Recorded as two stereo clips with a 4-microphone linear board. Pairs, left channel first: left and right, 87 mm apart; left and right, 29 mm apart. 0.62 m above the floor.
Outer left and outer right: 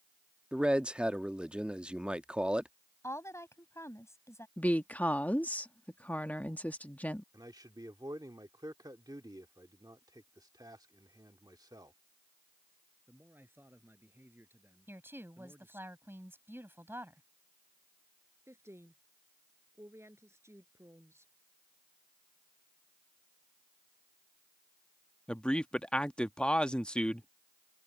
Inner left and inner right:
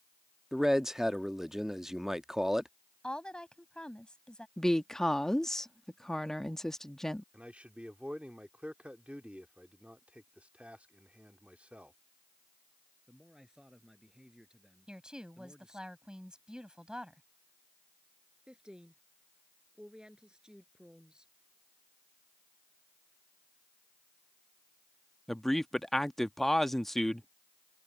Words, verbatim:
The Reds had a religion, as you might call it. All that I can promise is that... Because, the coroner insisted gently. And I should be avoiding my clear-cut duty if I did not take this task in hand myself. The more I thought of my behavior to them... Here, too, was the Flower Queen's beautiful daughter. Fifteen. Oriental stewed prawns. A brief but active pause ensued.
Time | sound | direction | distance
0.5 | a man speaking | 15° right (ahead or behind) | ?
3.0 | a woman speaking | 35° left (ahead or behind) | ?
4.6 | a woman speaking | 20° left (ahead or behind) | ?
7.3 | a man speaking | 50° right (ahead or behind) | ?
13.1 | a man speaking | 25° right (ahead or behind) | ?
14.9 | a woman speaking | 30° right (ahead or behind) | ?
18.5 | a woman speaking | 30° right (ahead or behind) | ?
25.3 | a man speaking | 10° left (ahead or behind) | ?